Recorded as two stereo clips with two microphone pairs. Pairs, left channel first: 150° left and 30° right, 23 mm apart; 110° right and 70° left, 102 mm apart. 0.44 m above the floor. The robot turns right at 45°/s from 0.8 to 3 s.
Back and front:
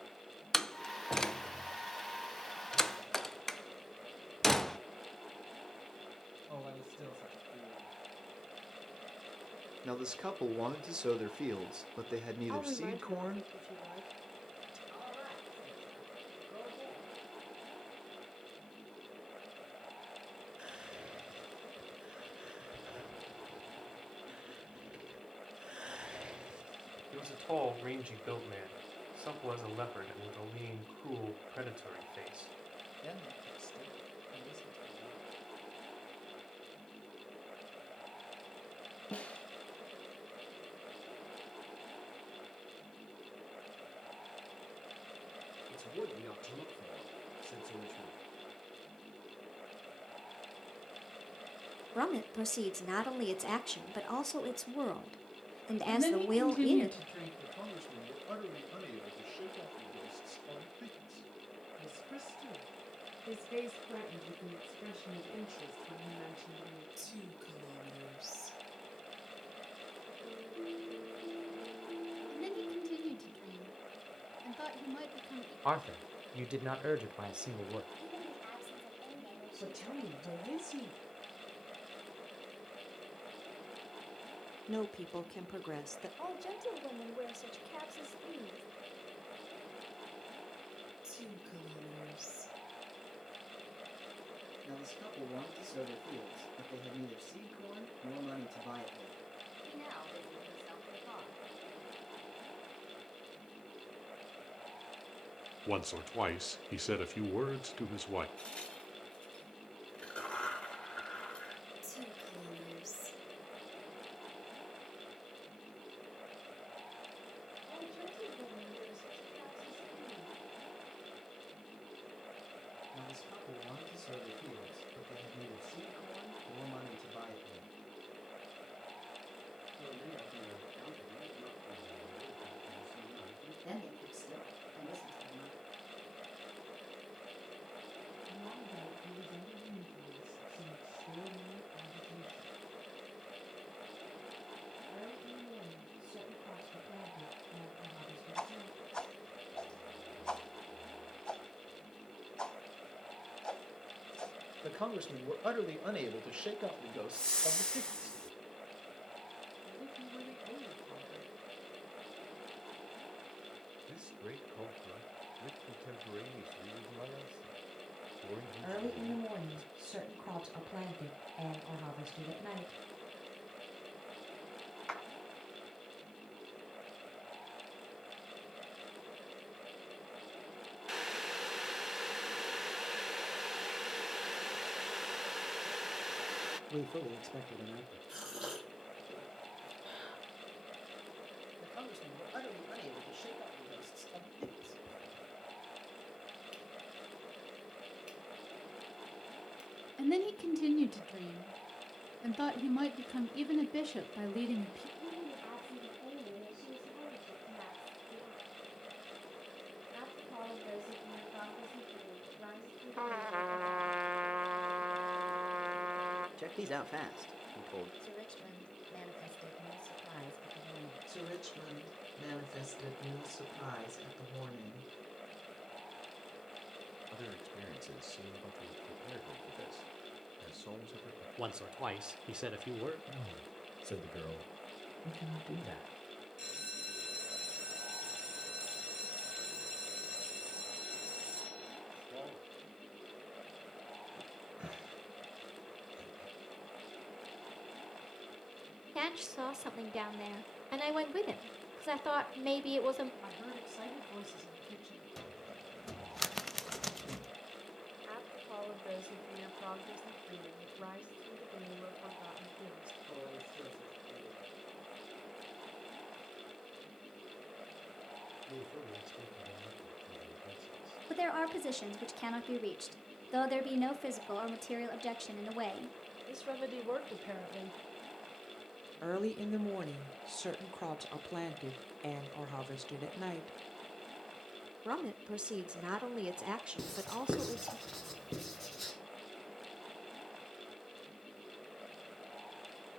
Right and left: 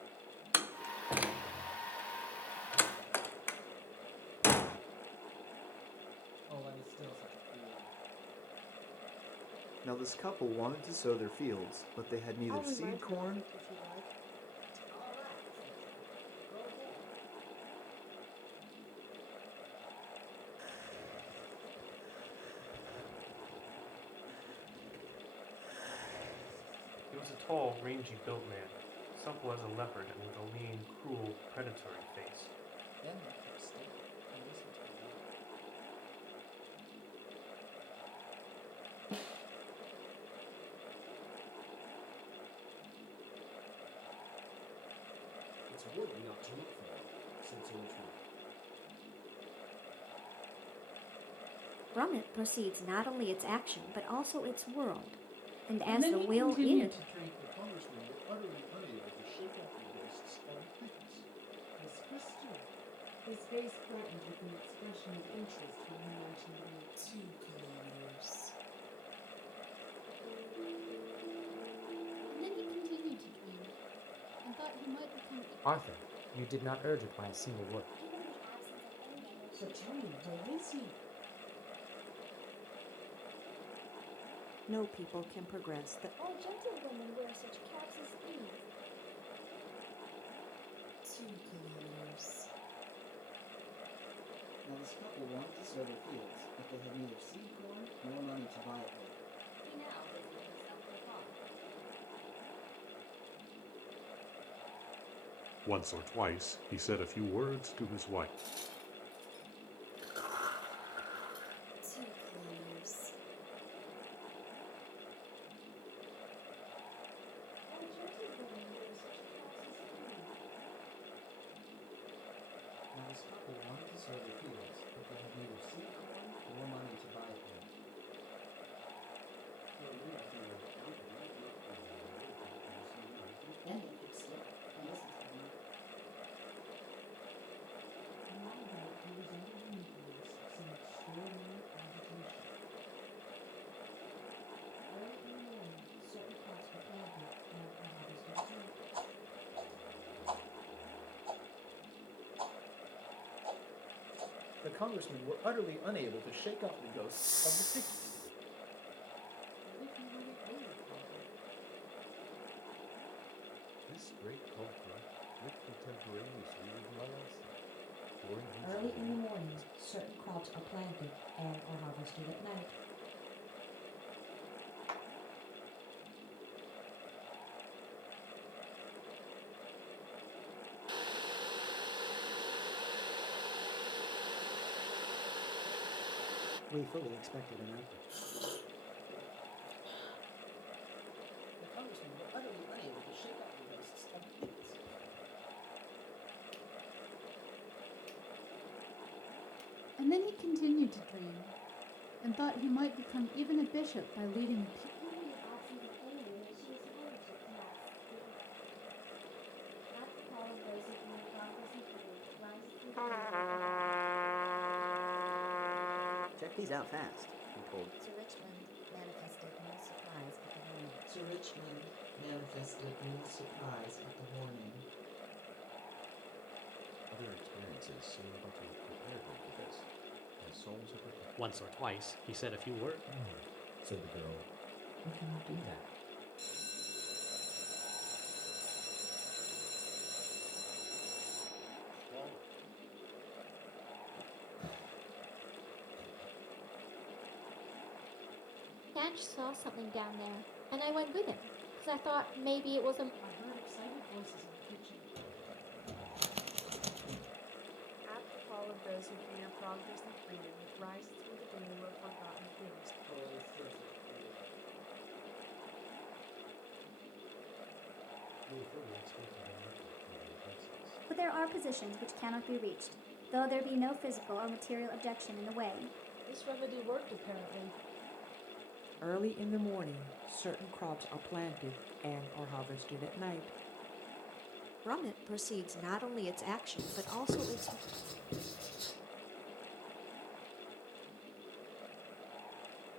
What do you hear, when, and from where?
0.5 s a door slam: 105° left, 0.6 m; by 4.8 s 155° right, 0.6 m
6.5 s a man speaking: 40° left, 2.5 m
9.8 s a man speaking: 55° right, 1.1 m
12.5 s a woman speaking: 15° left, 1.7 m
14.9 s a man speaking: 70° right, 4.5 m
20.6 s whispering: 10° left, 1.4 m
27.1 s a man speaking: 5° right, 2.5 m
33.0 s a woman speaking: 95° left, 2 m
39.1 s a snare drum: 145° left, 2.5 m
45.7 s a man speaking: 95° left, 4 m
52.0 s a woman speaking: 115° left, 1.0 m
55.9 s a woman speaking: 140° left, 3 m
57.4 s a man speaking: 50° left, 3 m
61.8 s a woman speaking: 100° right, 8 m
67.0 s a woman speaking: 110° right, 5 m
70.2 s a piano: 100° right, 9 m
72.3 s a woman speaking: 85° left, 1.5 m
75.7 s a man speaking: 65° right, 1.3 m
78.0 s a woman speaking: 50° left, 4.5 m
79.6 s a woman speaking: 65° left, 3 m
84.7 s a woman speaking: 160° right, 0.9 m
86.2 s a woman speaking: 50° left, 1.5 m
91.0 s a woman speaking: 95° right, 7 m
94.7 s a man speaking: 110° right, 5.5 m
99.7 s a woman speaking: 110° right, 3.5 m
105.7 s a man speaking: 140° right, 0.9 m
108.4 s a crack: 110° left, 4.5 m
111.8 s a woman speaking: 120° right, 6.5 m
117.7 s a woman speaking: 85° right, 7.5 m
122.9 s a man speaking: 135° right, 4 m
129.8 s a man speaking: 105° right, 8.5 m
133.6 s a woman speaking: 115° right, 5.5 m
138.3 s a woman speaking: 80° right, 3.5 m
144.9 s a woman speaking: 100° right, 6.5 m
148.4 s a whoosh: 90° left, 0.6 m
154.6 s a man speaking: straight ahead, 2 m
157.1 s a whoosh: 160° right, 1.0 m
159.7 s a woman speaking: 110° right, 6.5 m
163.9 s a man speaking: 65° right, 1.5 m
168.6 s a woman speaking: 85° right, 2.5 m
174.9 s a clap: 80° left, 3 m
180.9 s boiling: 40° left, 0.7 m
186.7 s a man speaking: 150° left, 0.8 m
188.1 s a gasp: 100° right, 9 m
191.6 s a man speaking: 125° right, 3 m
194.4 s a finger snap: 35° right, 1.0 m
200.0 s a woman speaking: 110° right, 0.9 m
205.0 s a woman speaking: 95° right, 5.5 m
209.9 s a woman speaking: 95° right, 3.5 m
213.0 s a trumpet: 45° right, 0.6 m
216.4 s a man speaking: 15° left, 1.0 m
218.0 s a woman speaking: 120° left, 2.5 m
221.1 s a woman speaking: 120° right, 5.5 m
227.1 s a man speaking: 55° left, 2 m
231.4 s a man speaking: 35° right, 1.1 m
233.1 s a man speaking: 90° left, 2.5 m
236.4 s a bell: 100° right, 6 m
241.9 s a man speaking: 15° right, 2 m
244.2 s a cupboard door: 75° right, 5.5 m
248.9 s a woman speaking: 30° left, 1.5 m
253.2 s a woman speaking: 110° right, 3.5 m
255.2 s a cupboard door: 65° left, 0.5 m
258.1 s a woman speaking: 15° right, 1.7 m
263.1 s a man speaking: 100° right, 7 m
268.5 s a man speaking: 40° left, 3 m
271.1 s a woman speaking: 90° left, 1.3 m
276.3 s a woman speaking: 30° left, 2 m
279.0 s a woman speaking: 155° right, 1.0 m
284.9 s a woman speaking: 20° right, 1.1 m
286.8 s writing: 130° right, 2.5 m